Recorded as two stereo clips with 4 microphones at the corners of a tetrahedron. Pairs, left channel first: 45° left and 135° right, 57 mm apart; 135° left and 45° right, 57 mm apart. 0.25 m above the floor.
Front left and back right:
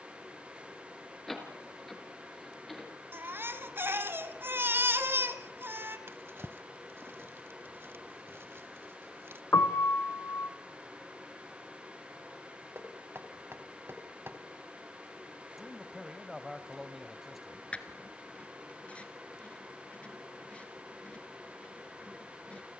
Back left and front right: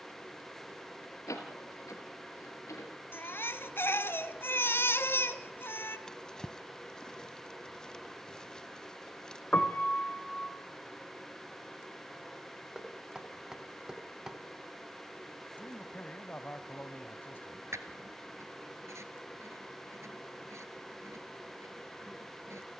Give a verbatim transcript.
Period of our colonial history.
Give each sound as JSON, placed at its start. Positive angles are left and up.
{"t": 1.3, "sound": "a door slam", "azimuth_deg": 130, "distance_m": 3.5}
{"t": 3.1, "sound": "a baby crying", "azimuth_deg": 175, "distance_m": 1.1}
{"t": 6.1, "sound": "a drawer", "azimuth_deg": -155, "distance_m": 0.6}
{"t": 9.5, "sound": "a piano", "azimuth_deg": 75, "distance_m": 1.3}
{"t": 12.8, "sound": "knocking", "azimuth_deg": -120, "distance_m": 1.7}
{"t": 15.6, "sound": "a man speaking", "azimuth_deg": 140, "distance_m": 1.3}
{"t": 17.7, "sound": "a squeak", "azimuth_deg": -25, "distance_m": 1.9}